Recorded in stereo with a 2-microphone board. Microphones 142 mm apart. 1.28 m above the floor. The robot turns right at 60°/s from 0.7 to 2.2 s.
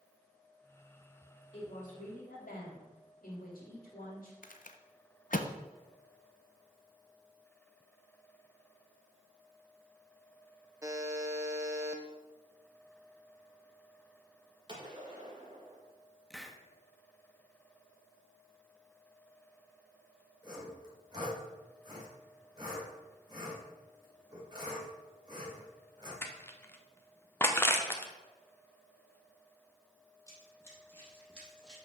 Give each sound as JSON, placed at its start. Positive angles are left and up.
{"t": 1.5, "sound": "a woman speaking", "azimuth_deg": 40, "distance_m": 2.5}
{"t": 4.4, "sound": "a rattle", "side_deg": 70, "distance_m": 0.7}
{"t": 10.8, "sound": "a buzzer", "side_deg": -20, "distance_m": 0.9}
{"t": 14.7, "sound": "a gunshot", "side_deg": -30, "distance_m": 2.0}
{"t": 16.3, "sound": "a hiss", "side_deg": 0, "distance_m": 0.9}
{"t": 20.4, "sound": "sawing", "side_deg": -30, "distance_m": 2.5}
{"t": 26.2, "sound": "crushing", "side_deg": 15, "distance_m": 0.9}
{"t": 30.3, "sound": "running footsteps", "side_deg": 20, "distance_m": 2.5}